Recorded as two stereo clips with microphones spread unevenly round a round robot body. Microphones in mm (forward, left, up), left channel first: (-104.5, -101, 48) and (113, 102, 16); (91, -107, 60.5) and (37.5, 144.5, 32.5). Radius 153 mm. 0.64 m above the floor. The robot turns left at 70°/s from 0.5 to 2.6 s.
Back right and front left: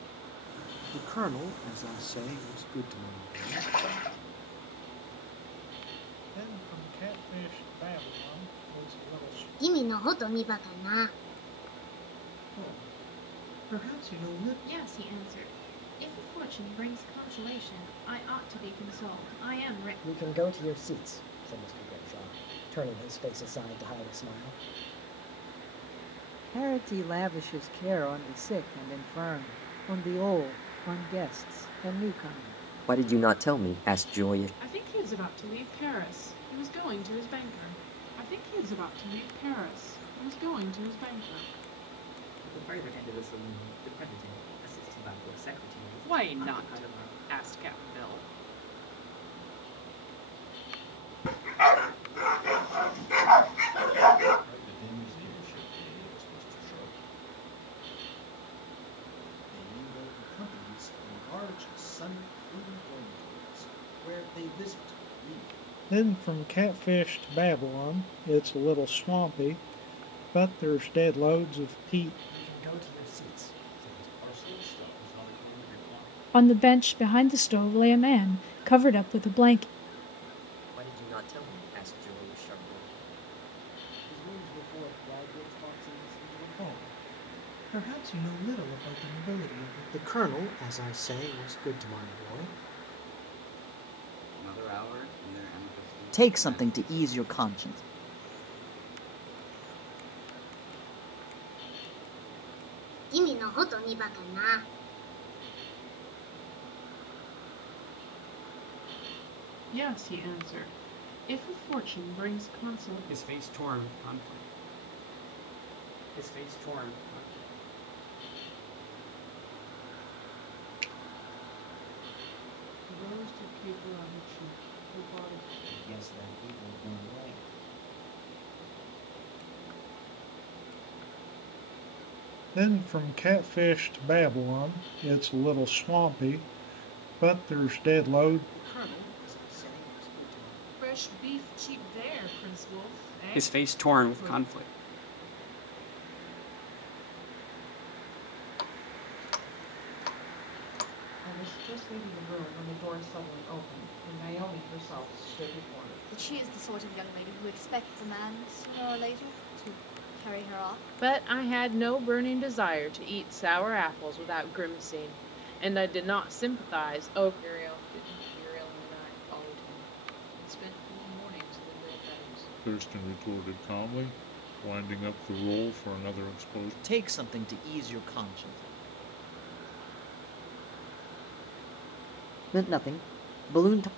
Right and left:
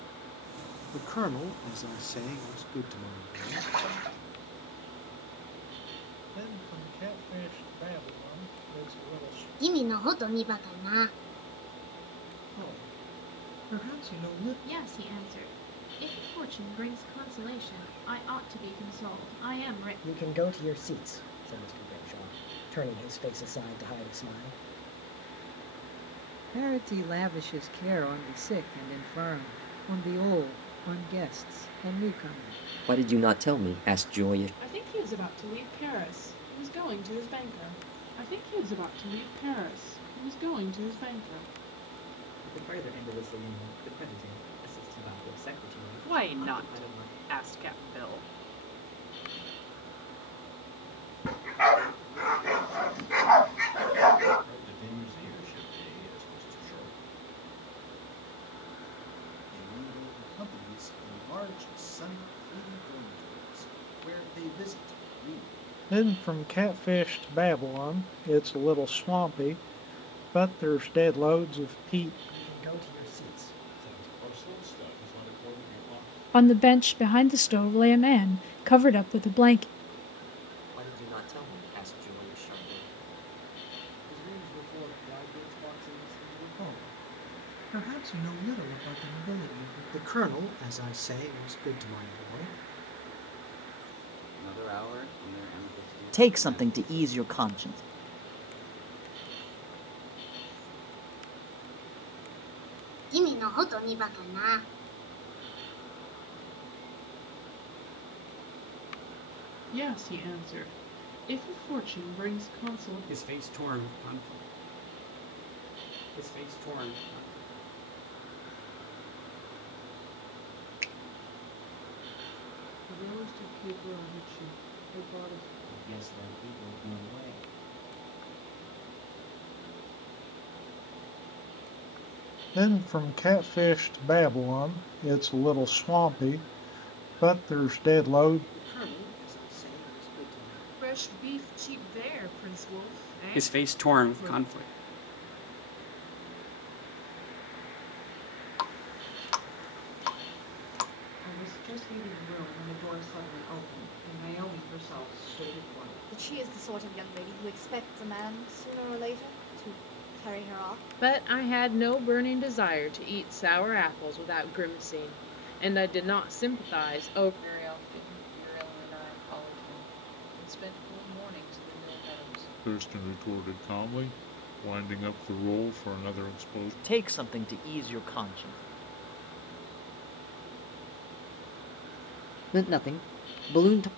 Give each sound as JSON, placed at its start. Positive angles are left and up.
{"t": 0.9, "sound": "a man speaking", "azimuth_deg": 10, "distance_m": 1.0}
{"t": 3.3, "sound": "a splash", "azimuth_deg": 155, "distance_m": 0.6}
{"t": 6.3, "sound": "a man speaking", "azimuth_deg": 80, "distance_m": 3.0}
{"t": 9.6, "sound": "a woman speaking", "azimuth_deg": 145, "distance_m": 0.8}
{"t": 12.6, "sound": "a woman speaking", "azimuth_deg": 160, "distance_m": 5.5}
{"t": 14.7, "sound": "a woman speaking", "azimuth_deg": 160, "distance_m": 5.5}
{"t": 20.0, "sound": "a man speaking", "azimuth_deg": -60, "distance_m": 1.3}
{"t": 26.5, "sound": "a man speaking", "azimuth_deg": 115, "distance_m": 0.7}
{"t": 32.9, "sound": "a man speaking", "azimuth_deg": 140, "distance_m": 0.7}
{"t": 34.6, "sound": "a woman speaking", "azimuth_deg": 170, "distance_m": 1.9}
{"t": 38.2, "sound": "a woman speaking", "azimuth_deg": 55, "distance_m": 1.6}
{"t": 42.5, "sound": "a man speaking", "azimuth_deg": 165, "distance_m": 6.0}
{"t": 46.0, "sound": "a woman speaking", "azimuth_deg": 90, "distance_m": 1.5}
{"t": 51.2, "sound": "a dog barking", "azimuth_deg": -170, "distance_m": 4.0}
{"t": 54.5, "sound": "a man speaking", "azimuth_deg": 145, "distance_m": 5.5}
{"t": 59.5, "sound": "a man speaking", "azimuth_deg": 150, "distance_m": 7.5}
{"t": 65.9, "sound": "a man speaking", "azimuth_deg": -175, "distance_m": 0.5}
{"t": 72.3, "sound": "a man speaking", "azimuth_deg": 80, "distance_m": 3.5}
{"t": 74.2, "sound": "a man speaking", "azimuth_deg": 170, "distance_m": 8.0}
{"t": 76.3, "sound": "a woman speaking", "azimuth_deg": -95, "distance_m": 0.5}
{"t": 80.8, "sound": "a man speaking", "azimuth_deg": 90, "distance_m": 3.0}
{"t": 84.1, "sound": "a man speaking", "azimuth_deg": 160, "distance_m": 3.5}
{"t": 86.6, "sound": "a woman speaking", "azimuth_deg": 160, "distance_m": 3.5}
{"t": 89.9, "sound": "a man speaking", "azimuth_deg": 140, "distance_m": 1.6}
{"t": 94.4, "sound": "a man speaking", "azimuth_deg": 80, "distance_m": 1.6}
{"t": 96.1, "sound": "a man speaking", "azimuth_deg": 145, "distance_m": 0.5}
{"t": 103.1, "sound": "a woman speaking", "azimuth_deg": 95, "distance_m": 2.0}
{"t": 109.7, "sound": "a woman speaking", "azimuth_deg": 160, "distance_m": 6.0}
{"t": 113.1, "sound": "a man speaking", "azimuth_deg": 65, "distance_m": 2.5}
{"t": 116.2, "sound": "a man speaking", "azimuth_deg": 165, "distance_m": 3.0}
{"t": 120.8, "sound": "a finger snap", "azimuth_deg": 55, "distance_m": 0.8}
{"t": 122.9, "sound": "a woman speaking", "azimuth_deg": 65, "distance_m": 2.5}
{"t": 125.6, "sound": "a man speaking", "azimuth_deg": 150, "distance_m": 7.0}
{"t": 132.6, "sound": "a man speaking", "azimuth_deg": 0, "distance_m": 0.9}
{"t": 138.5, "sound": "a man speaking", "azimuth_deg": -130, "distance_m": 1.8}
{"t": 140.8, "sound": "a woman speaking", "azimuth_deg": 65, "distance_m": 2.5}
{"t": 143.3, "sound": "a man speaking", "azimuth_deg": -110, "distance_m": 1.0}
{"t": 148.6, "sound": "a running tap", "azimuth_deg": -75, "distance_m": 0.6}
{"t": 151.2, "sound": "a woman speaking", "azimuth_deg": 140, "distance_m": 7.0}
{"t": 156.1, "sound": "a woman speaking", "azimuth_deg": 180, "distance_m": 1.8}
{"t": 161.0, "sound": "a woman speaking", "azimuth_deg": -35, "distance_m": 0.7}
{"t": 167.4, "sound": "a woman speaking", "azimuth_deg": 100, "distance_m": 2.5}
{"t": 172.7, "sound": "a man speaking", "azimuth_deg": -90, "distance_m": 0.7}
{"t": 176.8, "sound": "a man speaking", "azimuth_deg": 10, "distance_m": 0.7}
{"t": 182.5, "sound": "a man speaking", "azimuth_deg": -50, "distance_m": 0.7}